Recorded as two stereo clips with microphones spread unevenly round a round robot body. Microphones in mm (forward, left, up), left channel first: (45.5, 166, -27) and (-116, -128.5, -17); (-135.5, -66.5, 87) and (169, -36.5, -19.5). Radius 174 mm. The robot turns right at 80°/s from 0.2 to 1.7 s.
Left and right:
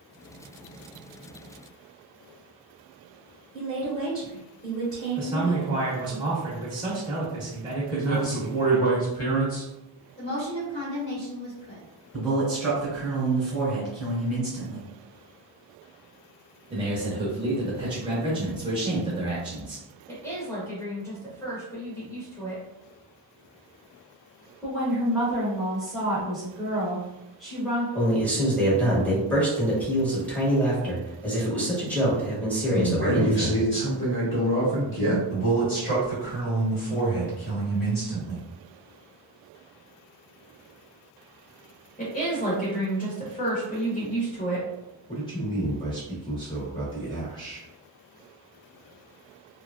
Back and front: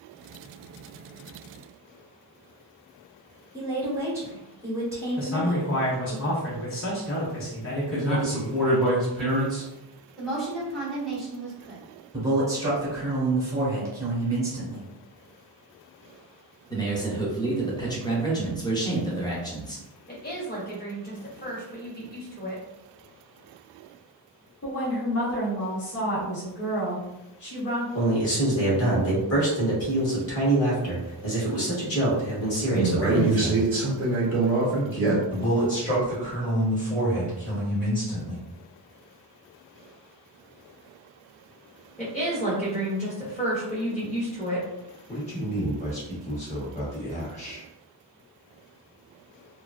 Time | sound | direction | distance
3.5 | a woman speaking | 5° right | 1.0 m
5.2 | a man speaking | 175° right | 0.8 m
7.9 | a man speaking | 75° left | 1.0 m
10.2 | a woman speaking | 35° left | 1.2 m
12.1 | a man speaking | 25° right | 1.4 m
16.7 | a man speaking | 65° right | 0.8 m
20.1 | a woman speaking | 120° left | 0.9 m
24.6 | a woman speaking | 145° left | 0.9 m
27.9 | a man speaking | 140° left | 1.1 m
32.7 | a man speaking | 15° left | 0.9 m
35.3 | a man speaking | 90° left | 1.7 m
42.0 | a woman speaking | 105° left | 1.0 m
45.1 | a man speaking | 100° left | 0.9 m